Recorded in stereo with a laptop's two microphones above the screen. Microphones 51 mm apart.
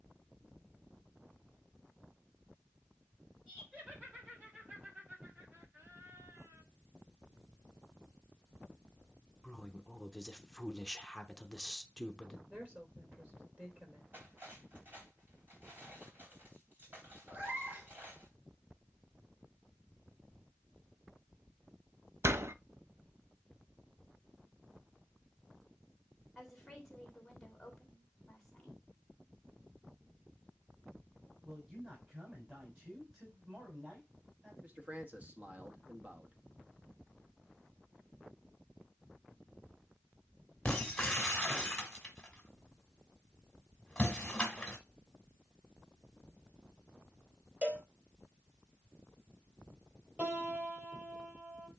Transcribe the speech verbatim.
Growing old is a foolish habit of the stupid. Their self-interest, they come in. I was afraid to leave the window open last night. Will you not come and dine too tomorrow night? Mister Francis smiled and bowed.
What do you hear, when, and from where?
3.5 s laughter: 30° right (ahead or behind), 4.5 m; by 6.6 s 55° right (ahead or behind), 1.2 m
9.4 s a woman speaking: 5° left (ahead or behind), 0.8 m
12.5 s a woman speaking: 30° right (ahead or behind), 3.5 m
14.1 s cutlery clinking: 45° right (ahead or behind), 3 m
17.3 s a cat meowing: 35° right (ahead or behind), 1.5 m
22.2 s a door slam: 60° right (ahead or behind), 0.6 m
26.4 s a woman speaking: 5° left (ahead or behind), 1.8 m
31.4 s a man speaking: 20° right (ahead or behind), 3 m
34.6 s a man speaking: 35° right (ahead or behind), 1.1 m
40.6 s breaking glass: 20° left (ahead or behind), 1.2 m
47.6 s a cowbell: 35° right (ahead or behind), 3.5 m
50.2 s a piano: 30° right (ahead or behind), 5 m